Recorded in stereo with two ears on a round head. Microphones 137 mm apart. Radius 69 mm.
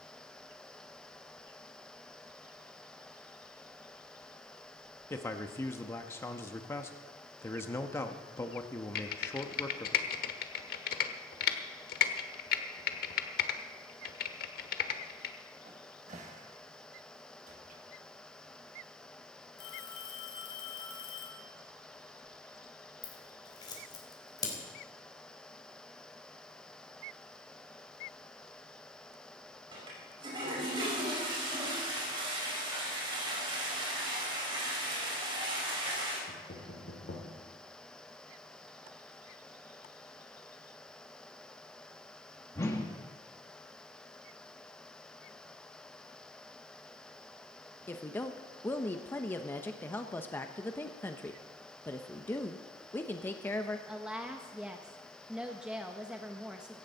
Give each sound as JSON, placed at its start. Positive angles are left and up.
{"t": 5.1, "sound": "a man speaking", "side_deg": 15, "distance_m": 1.0}
{"t": 8.9, "sound": "typing on a keyboard", "side_deg": 70, "distance_m": 1.1}
{"t": 15.7, "sound": "a cupboard door", "side_deg": -50, "distance_m": 1.7}
{"t": 19.6, "sound": "a phone ringing", "side_deg": 85, "distance_m": 4.0}
{"t": 23.0, "sound": "scissors", "side_deg": 30, "distance_m": 3.5}
{"t": 29.7, "sound": "a toilet flushing", "side_deg": -30, "distance_m": 5.5}
{"t": 36.3, "sound": "knocking", "side_deg": 70, "distance_m": 3.0}
{"t": 42.5, "sound": "a whoosh", "side_deg": 20, "distance_m": 1.5}
{"t": 47.9, "sound": "a woman speaking", "side_deg": 15, "distance_m": 0.9}
{"t": 53.9, "sound": "a woman speaking", "side_deg": -5, "distance_m": 0.9}